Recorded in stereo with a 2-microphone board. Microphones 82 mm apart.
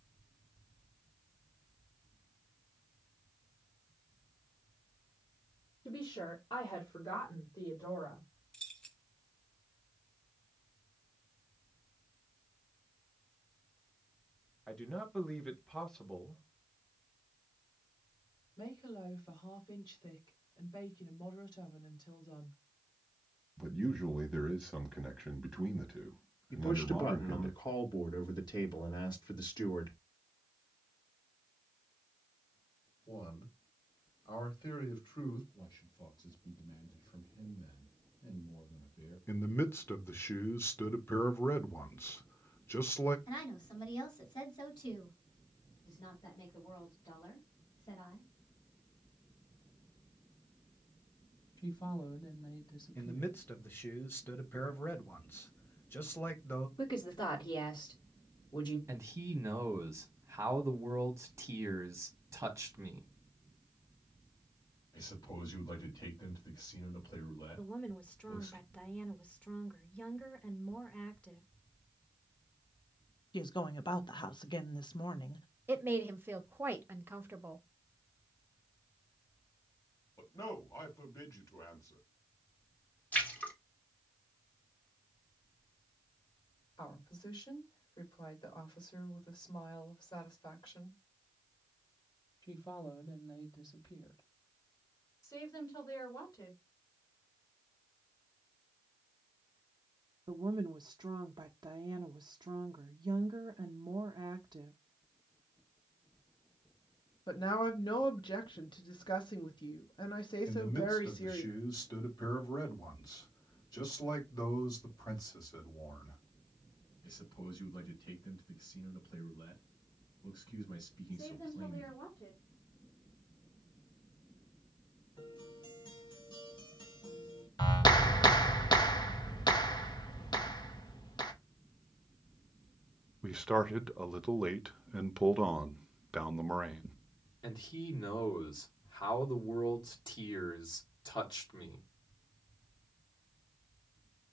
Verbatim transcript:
To be sure, I had forgotten Theodora. I do not believe it possible. Make a loaf a half inch thick and bake in a moderate oven until done. But usually there is some connection between the two. He pushed a button on the call board over the table and asked for the steward. One. Our theory of truth. Why should foxes be demanded from hen men, any more than a bear? In the midst of the shoes stood a pair of red ones, just like... And I know somebody else that said so too. Does not that make the world duller? Said I. She followed, and they disappeared. In the midst of the shoes stood a pair of red ones, just like those... Quick as the thought, he asked, would you... And he knows how the world's tears touched me. I suppose you would like to take them to the casino to play roulette? The woman was strong, was... but Diana was stronger, younger, and more active. He is going about the house again this morning. It made him feel quite uncomfortable. But no, I forbid you to answer. Our position, replied the officer with a smile of satisfaction. She followed, and they disappeared. Save them till they are wanted. The woman was strong, but Diana was stronger, younger, and more active. But now I've no objection to discussing with you, and I say so very seriously. In the midst of the shoes stood a pair of red ones, just like those the princess had worn. I suppose you would like to take them to the casino to play roulette? Well, excuse my speaking so plainly. Save them till they are wanted. We started a little late and pulled on down the moraine. And he knows how the world's tears touched me.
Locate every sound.
5.8 s a woman speaking: 70° left (ahead or behind), 1.6 m; by 8.2 s 55° left (ahead or behind), 3 m
8.5 s keys jangling: 10° left (ahead or behind), 0.8 m
14.7 s a man speaking: 5° left (ahead or behind), 1.0 m
18.6 s a woman speaking: 60° left (ahead or behind), 4 m
23.6 s a man speaking: 5° left (ahead or behind), 1.0 m
26.5 s a man speaking: 60° left (ahead or behind), 1.5 m
33.1 s a man speaking: 85° left, 2.5 m
35.5 s a man speaking: 70° left (ahead or behind), 4.5 m
39.3 s a man speaking: 30° left (ahead or behind), 0.7 m
43.3 s a woman speaking: 70° left (ahead or behind), 3.5 m
45.9 s a woman speaking: 55° left (ahead or behind), 3 m
51.6 s a woman speaking: 65° left (ahead or behind), 4.5 m
53.0 s a man speaking: 25° left (ahead or behind), 1.1 m
56.8 s a woman speaking: 85° left, 1.9 m
58.9 s a man speaking: 30° right (ahead or behind), 1.0 m
64.9 s a man speaking: 55° left (ahead or behind), 3.5 m
67.6 s a woman speaking: 15° left (ahead or behind), 1.1 m
73.3 s a woman speaking: 65° left (ahead or behind), 0.6 m
75.7 s a woman speaking: 25° right (ahead or behind), 0.7 m
80.2 s a man speaking: 40° left (ahead or behind), 1.8 m
83.1 s a splash: 20° left (ahead or behind), 1.3 m
86.8 s a woman speaking: 70° left (ahead or behind), 3 m
92.4 s a woman speaking: 45° left (ahead or behind), 4.5 m
95.2 s a woman speaking: 45° left (ahead or behind), 3 m
100.3 s a woman speaking: 65° right (ahead or behind), 0.5 m
107.3 s a woman speaking: 70° left (ahead or behind), 1.0 m
110.5 s a man speaking: 55° left (ahead or behind), 2.5 m
117.0 s a man speaking: 70° left (ahead or behind), 4.5 m
121.1 s a woman speaking: 35° left (ahead or behind), 2 m
125.2 s a guitar: 75° left (ahead or behind), 3 m
127.6 s a clap: 60° left (ahead or behind), 0.8 m
133.2 s a man speaking: 10° right (ahead or behind), 0.5 m
137.4 s a man speaking: 70° left (ahead or behind), 1.7 m